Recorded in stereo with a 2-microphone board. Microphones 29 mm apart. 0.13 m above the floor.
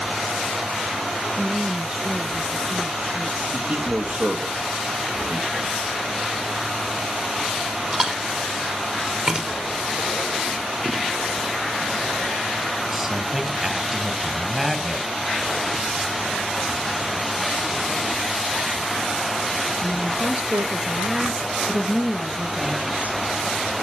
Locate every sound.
1.4 s a woman speaking: 5° right (ahead or behind), 1.2 m; by 3.4 s 55° right (ahead or behind), 3.5 m
3.5 s a man speaking: 60° right (ahead or behind), 3.5 m
7.9 s chewing: 30° right (ahead or behind), 2.5 m
12.9 s a man speaking: 20° right (ahead or behind), 3 m
19.8 s a woman speaking: 55° right (ahead or behind), 2 m